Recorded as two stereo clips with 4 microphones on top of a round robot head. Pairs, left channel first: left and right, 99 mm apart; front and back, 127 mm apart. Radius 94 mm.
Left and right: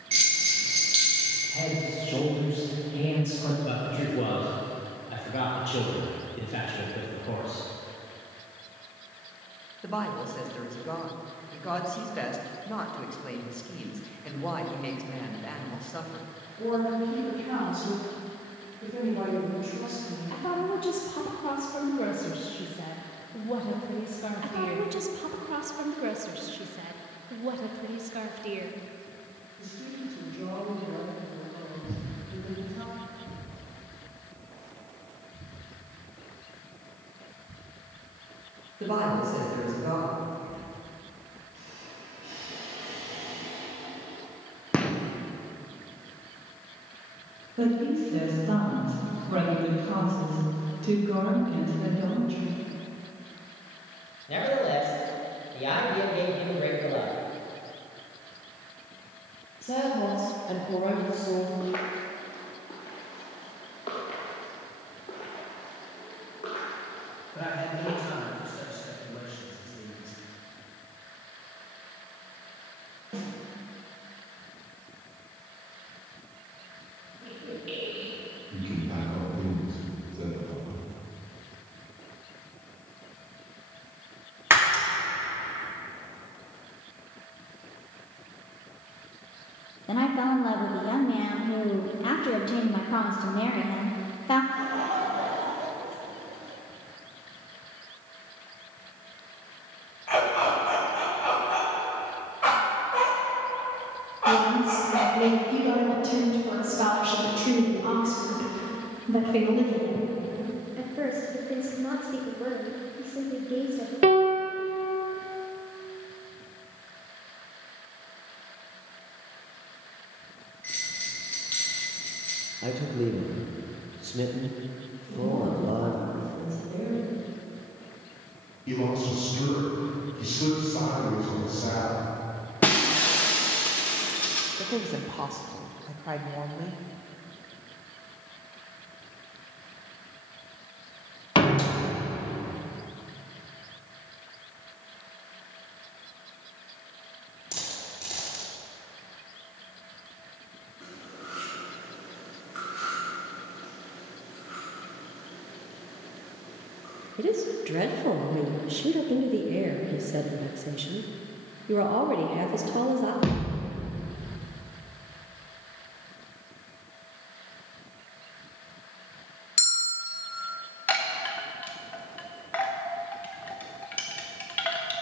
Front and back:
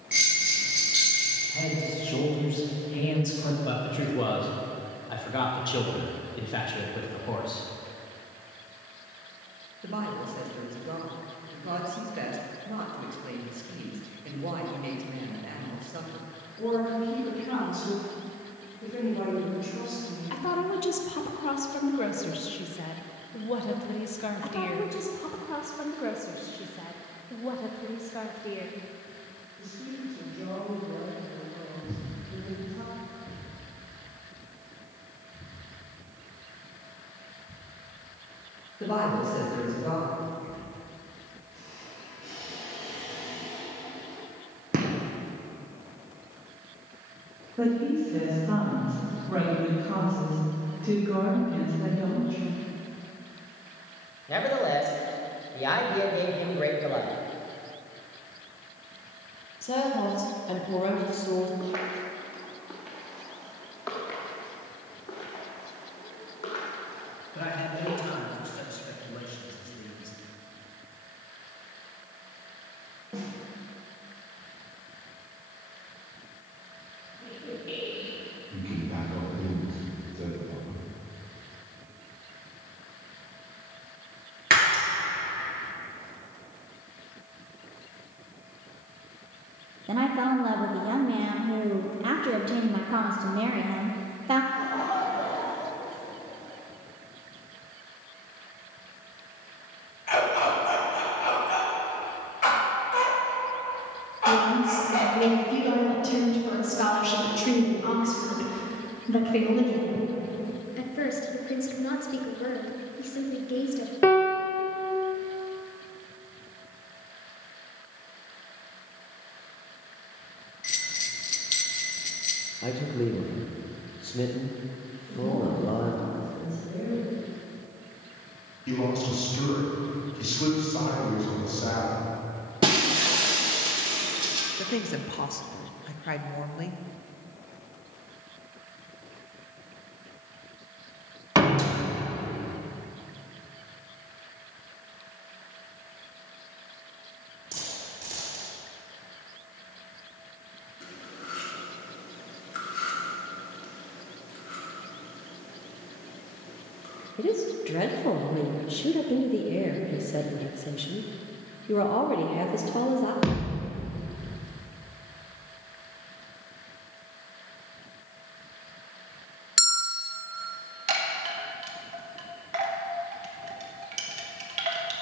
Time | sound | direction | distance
0.1 | a bell | 100° right | 2.5 m
1.5 | a man speaking | 15° left | 2 m
3.6 | a man speaking | 50° left | 1.2 m
9.8 | a woman speaking | 170° left | 1.5 m
16.6 | a woman speaking | 40° right | 3.5 m
20.3 | a woman speaking | 30° left | 0.9 m
24.4 | a woman speaking | 75° right | 0.7 m
29.6 | a woman speaking | 105° right | 2.5 m
31.8 | breathing | 100° right | 0.8 m
38.8 | a woman speaking | 65° right | 3 m
40.4 | a squeak | 50° right | 4 m
44.7 | a gunshot | 170° left | 0.9 m
47.6 | a woman speaking | 105° right | 3 m
54.3 | a man speaking | 65° left | 1.7 m
59.6 | a woman speaking | 40° left | 1.1 m
61.6 | footsteps | 150° left | 1.8 m
67.3 | a man speaking | 5° left | 2 m
73.1 | a snare drum | 110° right | 2 m
77.2 | a squeak | 70° right | 1.1 m
78.5 | a man speaking | 125° right | 4 m
84.5 | breaking glass | 155° right | 1.9 m
89.9 | a woman speaking | 130° left | 0.6 m
94.5 | laughter | 70° right | 0.9 m
100.1 | a dog barking | 10° left | 3 m
104.3 | a woman speaking | 45° right | 2.5 m
110.8 | a woman speaking | 10° right | 1.1 m
114.0 | a piano | 75° right | 0.6 m
120.6 | a bell | 15° left | 0.9 m
122.6 | a man speaking | 60° right | 0.8 m
125.1 | a woman speaking | 75° right | 4.5 m
128.7 | a man speaking | 40° left | 3 m
132.6 | breaking glass | 155° left | 0.9 m
134.6 | a woman speaking | 15° right | 0.5 m
141.3 | a door slam | 125° left | 1.2 m
147.5 | a dropped coin | 170° right | 3.5 m
150.8 | cutlery clinking | 5° right | 1.9 m
157.2 | a woman speaking | 55° right | 0.7 m
163.2 | a thud | 85° left | 1.2 m
169.6 | a bell | 90° left | 1.2 m
170.9 | a chime | 160° left | 1.2 m